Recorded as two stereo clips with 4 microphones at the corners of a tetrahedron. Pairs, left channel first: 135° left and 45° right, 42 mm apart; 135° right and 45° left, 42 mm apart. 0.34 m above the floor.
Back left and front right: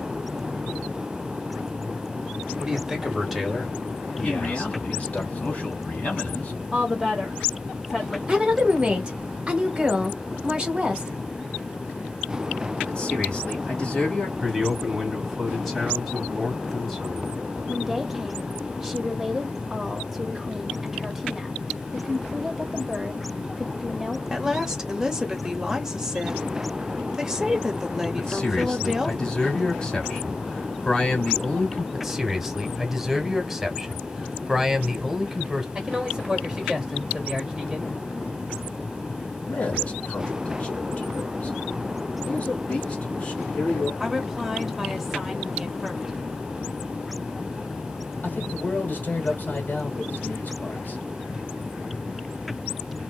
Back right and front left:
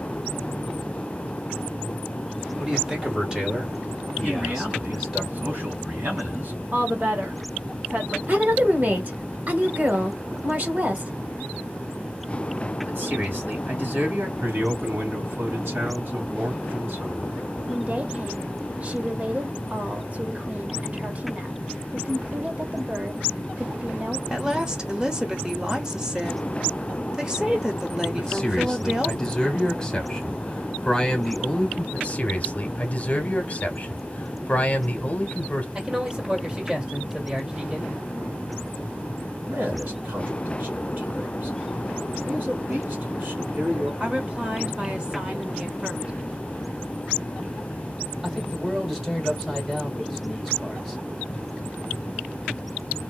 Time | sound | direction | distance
2.6 | a man speaking | 5° right | 1.5 m
4.2 | a man speaking | 80° left | 2.5 m
6.7 | a woman speaking | 50° left | 1.6 m
8.3 | a woman speaking | 15° left | 1.3 m
12.9 | a man speaking | 75° left | 2.5 m
14.4 | a man speaking | 50° left | 1.9 m
17.7 | a woman speaking | 35° left | 1.0 m
24.3 | a woman speaking | straight ahead | 1.0 m
28.2 | a man speaking | straight behind | 1.5 m
31.9 | a man speaking | 120° right | 1.1 m
35.8 | a man speaking | 5° right | 1.4 m
39.5 | a man speaking | 85° left | 2 m
44.0 | a woman speaking | 30° left | 1.0 m
48.2 | a man speaking | 120° left | 1.8 m